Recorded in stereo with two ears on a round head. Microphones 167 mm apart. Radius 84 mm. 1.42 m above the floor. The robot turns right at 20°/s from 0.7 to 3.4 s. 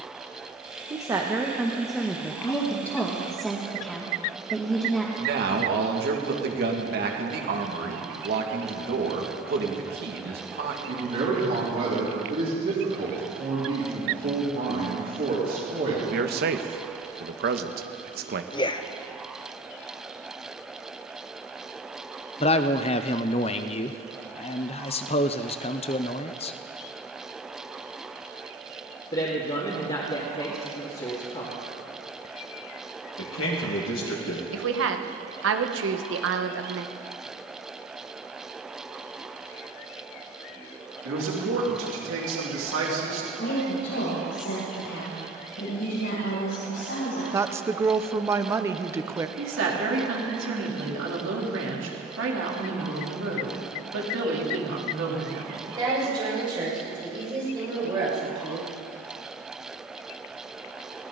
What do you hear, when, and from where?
0.9 s a woman speaking: 20° right (ahead or behind), 1.1 m; by 2.3 s 10° left (ahead or behind), 1.1 m
2.4 s a woman speaking: 15° left (ahead or behind), 2 m; by 5.1 s 5° right (ahead or behind), 2 m
5.2 s a man speaking: 55° right (ahead or behind), 2 m
10.9 s a man speaking: 55° right (ahead or behind), 4 m
16.1 s a man speaking: 55° right (ahead or behind), 1.0 m
18.5 s a man speaking: 25° left (ahead or behind), 0.7 m
22.4 s a man speaking: 30° left (ahead or behind), 0.5 m
29.1 s a man speaking: 30° left (ahead or behind), 2 m
33.2 s a man speaking: 80° left, 2 m
34.5 s a woman speaking: 70° right (ahead or behind), 1.2 m
41.0 s a man speaking: 80° right, 3 m
43.4 s a woman speaking: 70° left (ahead or behind), 6.5 m
47.3 s a woman speaking: 15° right (ahead or behind), 0.7 m
49.4 s a woman speaking: 75° right (ahead or behind), 3.5 m
55.6 s a woman speaking: 25° right (ahead or behind), 6 m